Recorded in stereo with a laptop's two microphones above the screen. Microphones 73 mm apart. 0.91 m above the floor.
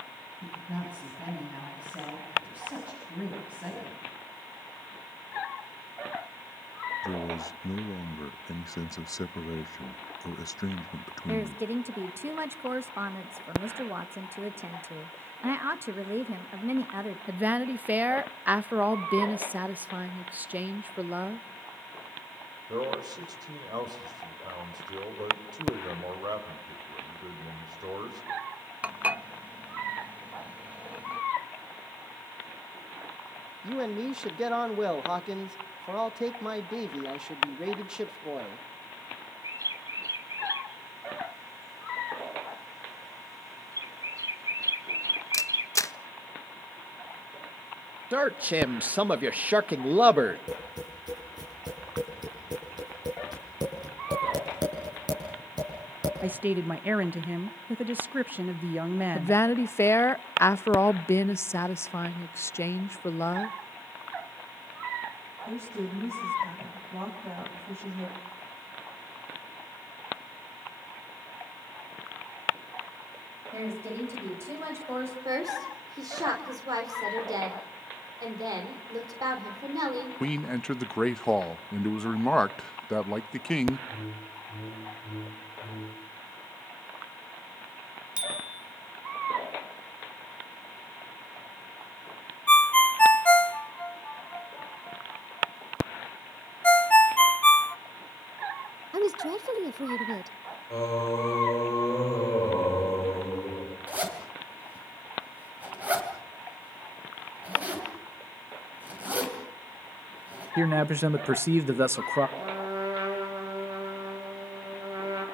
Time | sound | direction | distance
0.4 | a woman speaking | 20° right (ahead or behind) | 7 m
7.0 | a man speaking | 55° left (ahead or behind) | 0.6 m
11.3 | a woman speaking | 35° right (ahead or behind) | 1.3 m
17.3 | a woman speaking | 25° right (ahead or behind) | 0.6 m
22.7 | a man speaking | 75° right (ahead or behind) | 4.5 m
28.8 | dishes clattering | 20° right (ahead or behind) | 0.5 m
33.6 | a man speaking | 10° right (ahead or behind) | 1.3 m
39.4 | a bird | 50° right (ahead or behind) | 2 m
45.3 | a camera shutter | 45° left (ahead or behind) | 0.7 m
48.1 | a man speaking | 25° right (ahead or behind) | 0.8 m
50.5 | tapping | 80° right | 6 m
56.2 | a woman speaking | 25° right (ahead or behind) | 0.7 m
59.1 | a woman speaking | 40° left (ahead or behind) | 0.5 m
65.5 | a woman speaking | 45° right (ahead or behind) | 6 m
73.5 | a woman speaking | 35° right (ahead or behind) | 6.5 m
75.2 | a woman speaking | 60° right (ahead or behind) | 4 m
80.2 | a man speaking | 10° left (ahead or behind) | 0.6 m
83.9 | a whoosh | 35° left (ahead or behind) | 2 m
88.2 | a bicycle bell | 15° right (ahead or behind) | 2.5 m
92.5 | a ringtone | 20° left (ahead or behind) | 0.8 m
98.9 | a woman speaking | 65° right (ahead or behind) | 0.5 m
100.7 | singing | 55° left (ahead or behind) | 3 m
103.9 | a zipper | 25° right (ahead or behind) | 3.5 m
110.6 | a man speaking | 35° right (ahead or behind) | 0.7 m
112.4 | a trumpet | 70° right (ahead or behind) | 8.5 m